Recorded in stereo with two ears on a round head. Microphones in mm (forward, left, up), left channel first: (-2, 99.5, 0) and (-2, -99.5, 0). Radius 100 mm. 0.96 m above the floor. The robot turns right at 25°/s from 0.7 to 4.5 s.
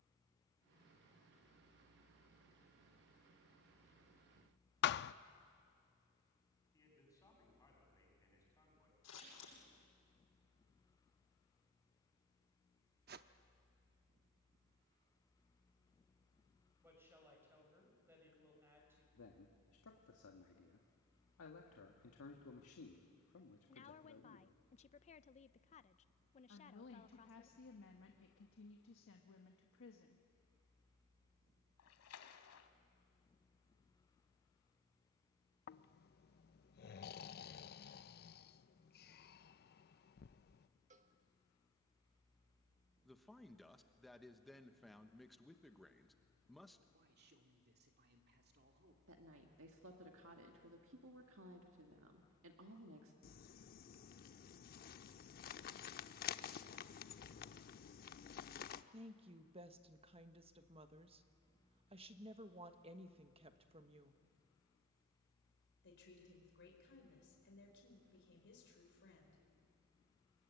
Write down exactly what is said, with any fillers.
He had been sobbing violently, and his tongue was... What shall I tell her, that it will add to... Then, struck with a sudden idea, I left her and turned to a machine from which An hour went by, and she prepared to leave the cottage, when a shadow fell across her... Unwilling to pass the amendment, it continued to send women to prison. The fine dust that is then found mixed with the grains must... Why show me this if I am past all hope? That night, they slept at a cottage where the people were kind to them, and all mixed... Thank you, best and kindest of mothers. I should never want anything kept from you. They treated him with great kindness, and their king became his true friend.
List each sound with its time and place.
4.8 s a thud: 50° left (ahead or behind), 0.5 m
6.7 s a man speaking: 15° left (ahead or behind), 7.5 m
9.0 s scissors: 85° left, 9.5 m
13.1 s a whoosh: 45° right (ahead or behind), 0.8 m
16.8 s a woman speaking: 10° right (ahead or behind), 6.5 m
19.1 s a man speaking: 70° left (ahead or behind), 1.8 m
23.7 s a woman speaking: 30° left (ahead or behind), 0.5 m
26.5 s a woman speaking: 60° left (ahead or behind), 1.6 m
31.8 s a splash: 70° left (ahead or behind), 1.8 m
35.7 s snoring: 45° left (ahead or behind), 0.7 m
40.9 s a cowbell: 35° right (ahead or behind), 1.4 m
43.0 s a man speaking: centre (ahead or behind), 1.1 m
46.9 s a man speaking: 50° right (ahead or behind), 2.5 m
49.1 s a woman speaking: 60° right (ahead or behind), 1.9 m
53.2 s crumpling: 45° left (ahead or behind), 0.7 m
58.9 s a woman speaking: 25° right (ahead or behind), 1.2 m
65.8 s a woman speaking: 55° left (ahead or behind), 4.5 m